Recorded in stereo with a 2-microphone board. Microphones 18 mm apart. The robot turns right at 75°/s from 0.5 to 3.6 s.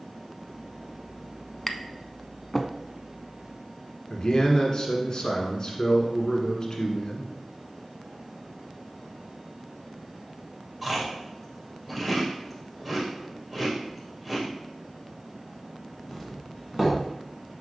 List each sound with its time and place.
1.7 s tapping: 15° left (ahead or behind), 0.5 m
4.1 s a man speaking: 35° left (ahead or behind), 1.4 m
10.8 s chewing: 10° right (ahead or behind), 3 m
16.1 s a doorbell: 10° right (ahead or behind), 2.5 m